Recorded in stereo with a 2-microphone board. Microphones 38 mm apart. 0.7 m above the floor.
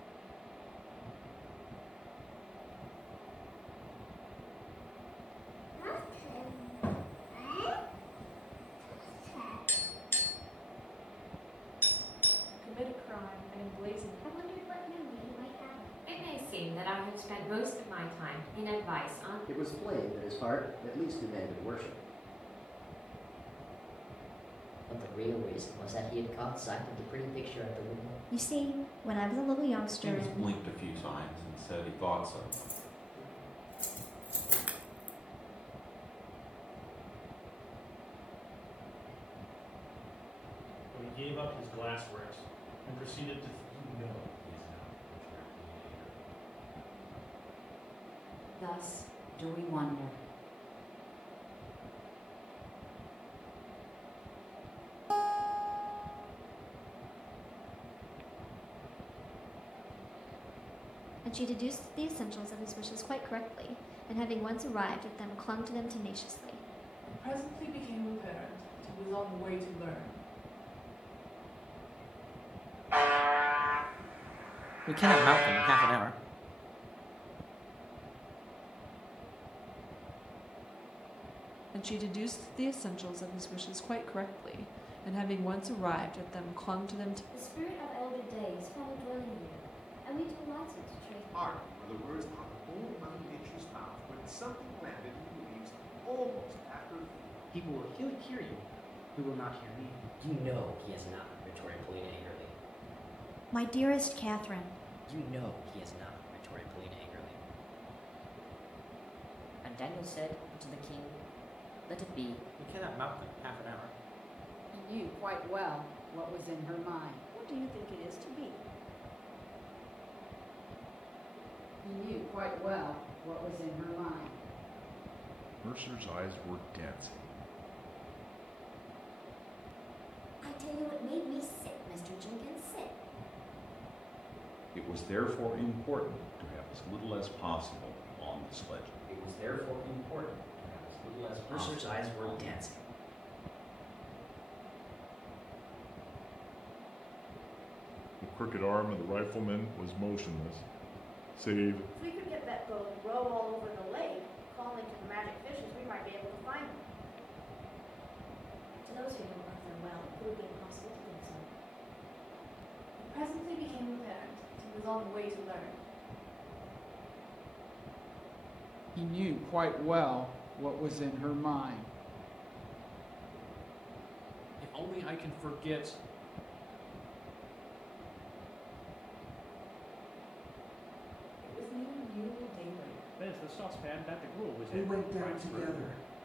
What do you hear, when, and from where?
5.8 s a child speaking: 75° left (ahead or behind), 1.7 m; by 9.6 s 10° left (ahead or behind), 2 m
9.7 s tapping: 65° left (ahead or behind), 1.3 m
12.6 s a woman speaking: 30° right (ahead or behind), 1.4 m
14.2 s a woman speaking: 15° left (ahead or behind), 1.5 m
16.1 s a woman speaking: 60° right (ahead or behind), 2.5 m
19.5 s a man speaking: 20° left (ahead or behind), 1.3 m
24.9 s a man speaking: 35° left (ahead or behind), 2 m
28.3 s a woman speaking: 15° left (ahead or behind), 1.0 m
30.0 s a man speaking: 45° left (ahead or behind), 2.5 m
32.5 s keys jangling: 65° left (ahead or behind), 1.9 m
34.7 s a crack: 40° right (ahead or behind), 0.5 m
40.9 s a man speaking: 45° left (ahead or behind), 5 m
43.7 s a man speaking: 80° right, 3.5 m
48.6 s a woman speaking: 45° left (ahead or behind), 2 m
55.1 s a guitar: 30° right (ahead or behind), 0.6 m
61.2 s a woman speaking: 25° left (ahead or behind), 0.7 m
67.1 s a woman speaking: 50° left (ahead or behind), 3 m
72.9 s a buzzer: 80° right, 2.5 m
74.9 s a man speaking: centre (ahead or behind), 0.5 m
81.7 s a woman speaking: 15° left (ahead or behind), 0.6 m
87.3 s a woman speaking: 45° left (ahead or behind), 3 m
91.3 s a man speaking: 20° right (ahead or behind), 1.5 m
97.5 s a man speaking: 20° left (ahead or behind), 1.5 m
100.2 s a man speaking: 60° right (ahead or behind), 2 m
103.5 s a woman speaking: 30° left (ahead or behind), 0.7 m
105.1 s a man speaking: 5° right (ahead or behind), 0.7 m
109.6 s a man speaking: 30° left (ahead or behind), 1.1 m
112.6 s a man speaking: 65° right (ahead or behind), 1.1 m
114.7 s a woman speaking: 50° right (ahead or behind), 1.0 m
117.3 s a woman speaking: 15° right (ahead or behind), 1.2 m
121.8 s a woman speaking: 60° right (ahead or behind), 2.5 m
125.6 s a man speaking: 45° right (ahead or behind), 0.7 m
130.4 s a woman speaking: 5° left (ahead or behind), 1.7 m
134.8 s a man speaking: 25° left (ahead or behind), 1.0 m
139.1 s a man speaking: 55° right (ahead or behind), 2.5 m
141.5 s a man speaking: 10° left (ahead or behind), 2.5 m
148.2 s a man speaking: 35° left (ahead or behind), 0.6 m
151.9 s a woman speaking: 55° right (ahead or behind), 2.5 m
158.8 s a woman speaking: 65° right (ahead or behind), 2.0 m
163.0 s a woman speaking: 60° right (ahead or behind), 4 m
169.0 s a woman speaking: 25° right (ahead or behind), 0.6 m
174.6 s a man speaking: 10° right (ahead or behind), 1.1 m
181.4 s a woman speaking: 30° left (ahead or behind), 3.5 m
183.2 s a man speaking: centre (ahead or behind), 0.7 m
184.7 s a woman speaking: 75° right (ahead or behind), 5 m